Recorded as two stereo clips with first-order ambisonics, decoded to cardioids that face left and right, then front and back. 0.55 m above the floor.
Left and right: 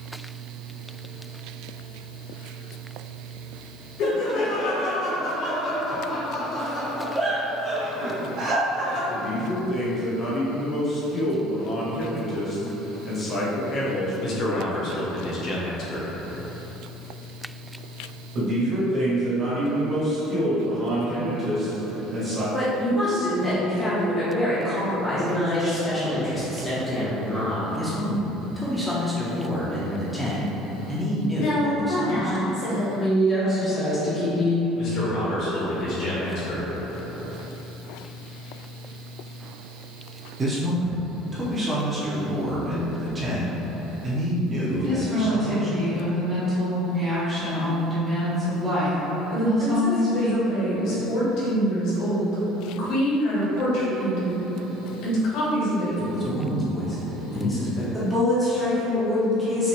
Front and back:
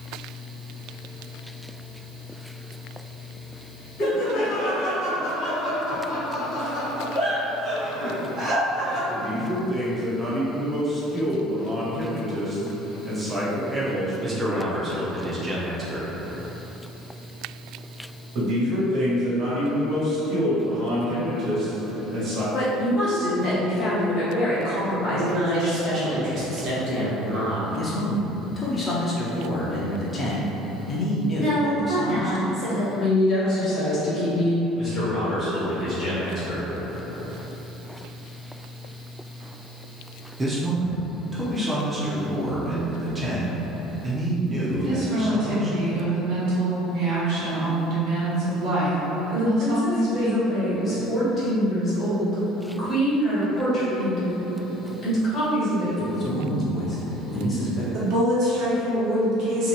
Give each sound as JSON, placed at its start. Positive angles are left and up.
{"t": 4.0, "sound": "laughter", "azimuth_deg": 60, "distance_m": 1.9}
{"t": 9.1, "sound": "a man speaking", "azimuth_deg": 110, "distance_m": 0.8}
{"t": 14.2, "sound": "a man speaking", "azimuth_deg": 110, "distance_m": 0.8}
{"t": 18.4, "sound": "a man speaking", "azimuth_deg": -145, "distance_m": 1.9}
{"t": 22.5, "sound": "a woman speaking", "azimuth_deg": 20, "distance_m": 0.8}
{"t": 25.1, "sound": "a man speaking", "azimuth_deg": 155, "distance_m": 1.4}
{"t": 27.8, "sound": "a man speaking", "azimuth_deg": 15, "distance_m": 0.6}
{"t": 31.4, "sound": "a woman speaking", "azimuth_deg": 65, "distance_m": 1.7}
{"t": 33.0, "sound": "a woman speaking", "azimuth_deg": 50, "distance_m": 1.1}
{"t": 34.8, "sound": "a man speaking", "azimuth_deg": 60, "distance_m": 1.7}
{"t": 40.4, "sound": "a man speaking", "azimuth_deg": -130, "distance_m": 0.9}
{"t": 44.8, "sound": "a woman speaking", "azimuth_deg": -160, "distance_m": 1.7}
{"t": 49.3, "sound": "a woman speaking", "azimuth_deg": 75, "distance_m": 1.8}
{"t": 56.0, "sound": "a man speaking", "azimuth_deg": 45, "distance_m": 0.8}
{"t": 57.9, "sound": "a woman speaking", "azimuth_deg": -170, "distance_m": 1.3}